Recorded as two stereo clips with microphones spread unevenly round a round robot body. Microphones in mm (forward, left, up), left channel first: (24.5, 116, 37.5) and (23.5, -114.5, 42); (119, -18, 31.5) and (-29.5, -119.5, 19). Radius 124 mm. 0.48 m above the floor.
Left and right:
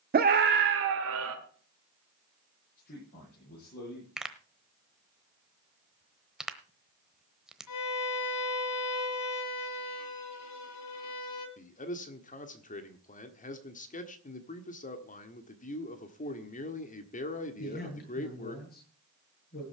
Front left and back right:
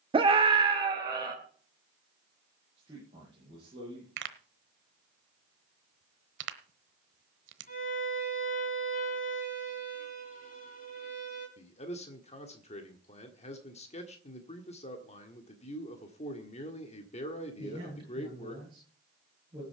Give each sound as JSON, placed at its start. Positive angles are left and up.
{"t": 0.1, "sound": "a scream", "azimuth_deg": -115, "distance_m": 1.3}
{"t": 2.8, "sound": "a man speaking", "azimuth_deg": 145, "distance_m": 10.0}
{"t": 4.2, "sound": "a pop", "azimuth_deg": 180, "distance_m": 0.9}
{"t": 7.7, "sound": "a violin", "azimuth_deg": 95, "distance_m": 3.0}
{"t": 11.6, "sound": "a man speaking", "azimuth_deg": 70, "distance_m": 1.6}
{"t": 17.6, "sound": "a man speaking", "azimuth_deg": 145, "distance_m": 9.0}